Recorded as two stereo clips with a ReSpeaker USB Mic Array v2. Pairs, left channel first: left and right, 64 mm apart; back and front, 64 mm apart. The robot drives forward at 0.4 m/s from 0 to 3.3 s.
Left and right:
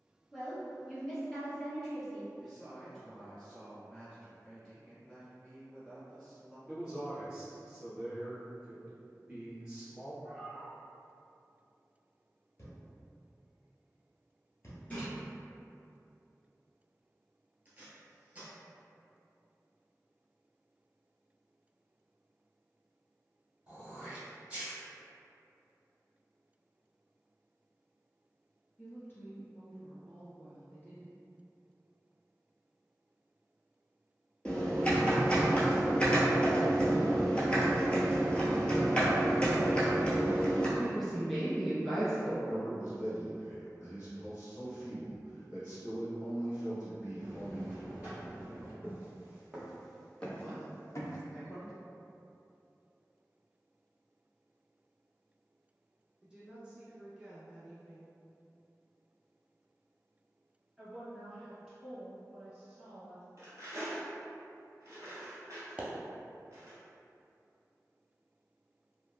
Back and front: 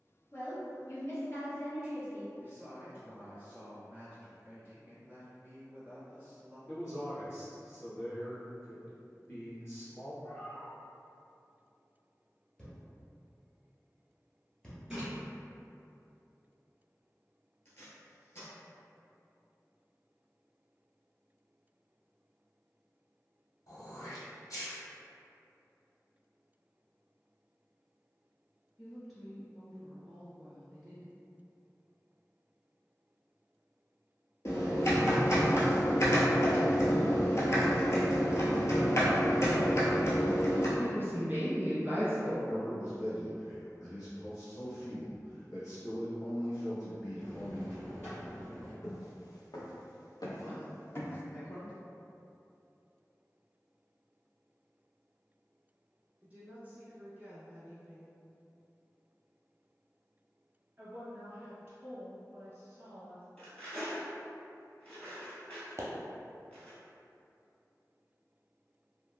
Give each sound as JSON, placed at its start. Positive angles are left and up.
{"t": 0.3, "sound": "a woman speaking", "azimuth_deg": 155, "distance_m": 1.8}
{"t": 2.4, "sound": "a man speaking", "azimuth_deg": 0, "distance_m": 1.7}
{"t": 6.7, "sound": "a man speaking", "azimuth_deg": -160, "distance_m": 1.5}
{"t": 10.2, "sound": "a cat meowing", "azimuth_deg": -155, "distance_m": 0.6}
{"t": 12.6, "sound": "a thud", "azimuth_deg": 105, "distance_m": 1.0}
{"t": 14.9, "sound": "a splash", "azimuth_deg": 80, "distance_m": 1.8}
{"t": 17.6, "sound": "tape being pulled", "azimuth_deg": -150, "distance_m": 1.1}
{"t": 23.7, "sound": "throat clearing", "azimuth_deg": -160, "distance_m": 1.8}
{"t": 28.8, "sound": "a woman speaking", "azimuth_deg": 95, "distance_m": 1.7}
{"t": 34.5, "sound": "typing on a keyboard", "azimuth_deg": 160, "distance_m": 0.7}
{"t": 40.8, "sound": "a woman speaking", "azimuth_deg": 0, "distance_m": 1.4}
{"t": 42.5, "sound": "a man speaking", "azimuth_deg": 175, "distance_m": 1.9}
{"t": 47.2, "sound": "a buzzer", "azimuth_deg": -155, "distance_m": 1.8}
{"t": 48.8, "sound": "footsteps", "azimuth_deg": -155, "distance_m": 1.4}
{"t": 50.4, "sound": "a man speaking", "azimuth_deg": 175, "distance_m": 2.0}
{"t": 56.2, "sound": "a woman speaking", "azimuth_deg": -25, "distance_m": 1.2}
{"t": 60.8, "sound": "a woman speaking", "azimuth_deg": 0, "distance_m": 1.1}
{"t": 63.4, "sound": "cutlery clinking", "azimuth_deg": -120, "distance_m": 1.2}
{"t": 65.8, "sound": "a pop", "azimuth_deg": -20, "distance_m": 0.6}